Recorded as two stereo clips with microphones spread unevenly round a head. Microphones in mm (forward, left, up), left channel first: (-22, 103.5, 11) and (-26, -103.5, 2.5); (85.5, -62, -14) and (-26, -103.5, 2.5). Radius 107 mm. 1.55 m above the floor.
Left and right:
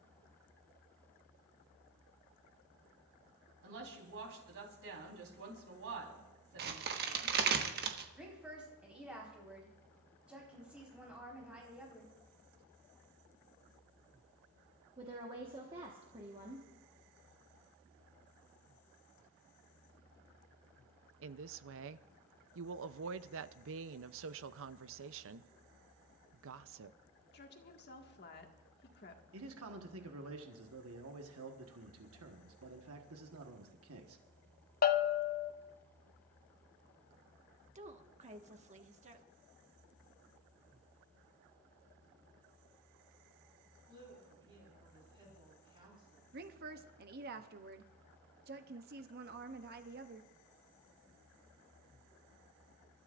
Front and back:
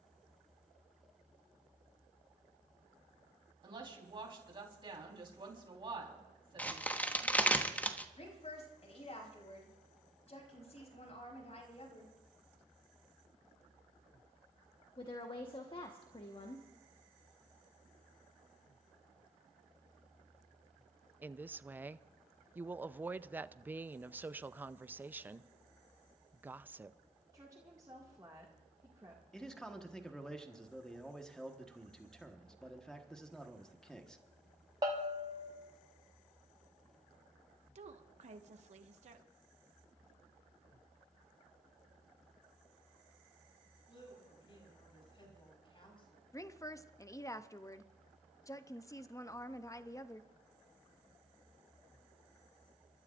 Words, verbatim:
Unless you wash the dust down just once in a while, said Mister Drink first and eat afterward. Jack can seize one arm and hide the other. Whither away so fast, pretty one? In this way, you will avoid that bane of social conversation, gossip. Stretching himself flat, he crept. It is common to think of relations as though they are always held between two terms, but in fact this is not always the case. Don't, cried Cecily hysterically. Lou repeated from his pitiful counsel. Drink first and eat afterward. Jack can seize one arm and hide the other.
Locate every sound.
3.6 s a woman speaking: 115° right, 4 m
6.6 s a crack: 60° right, 1.2 m
8.2 s a woman speaking: 5° right, 4.5 m
15.0 s a woman speaking: 25° right, 1.3 m
21.2 s a woman speaking: 90° right, 0.6 m
27.3 s a woman speaking: 125° left, 1.8 m
29.3 s a man speaking: 65° right, 1.4 m
34.8 s a bell: 135° left, 0.9 m
37.8 s a woman speaking: 150° right, 1.4 m
43.9 s a woman speaking: 20° right, 8.5 m
46.3 s a woman speaking: 45° right, 0.7 m